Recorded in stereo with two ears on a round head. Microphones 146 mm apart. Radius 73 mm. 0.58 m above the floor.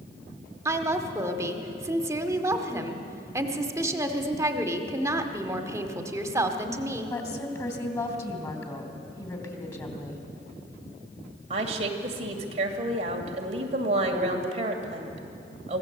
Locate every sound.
0.7 s a woman speaking: 20° right (ahead or behind), 1.5 m
7.1 s a woman speaking: 20° left (ahead or behind), 3 m
11.5 s a woman speaking: 40° right (ahead or behind), 2.5 m